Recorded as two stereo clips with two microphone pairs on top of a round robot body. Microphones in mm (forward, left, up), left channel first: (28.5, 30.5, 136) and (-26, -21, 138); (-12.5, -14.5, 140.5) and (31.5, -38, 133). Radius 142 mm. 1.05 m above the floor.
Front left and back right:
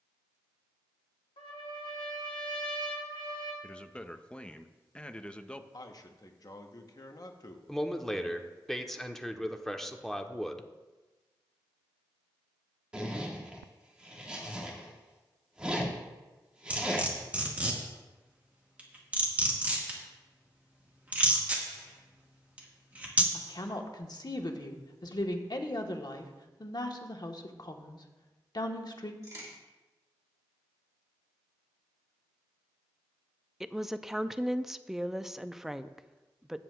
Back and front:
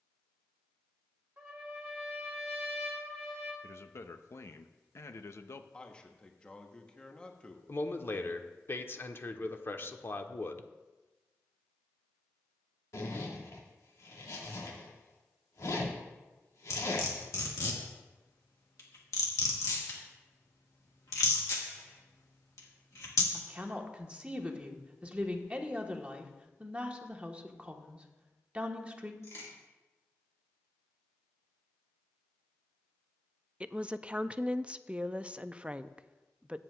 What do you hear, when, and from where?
1.4 s a trumpet: 40° left, 0.9 m
3.6 s a man speaking: 120° left, 0.6 m
5.7 s a man speaking: 75° left, 0.9 m
7.7 s a man speaking: 125° left, 1.0 m
12.9 s a zipper: 145° left, 1.6 m
16.7 s cutlery clinking: 155° left, 1.5 m
23.3 s a woman speaking: 30° left, 1.3 m
29.2 s a crack: 175° left, 2 m
33.6 s a woman speaking: 55° right, 0.6 m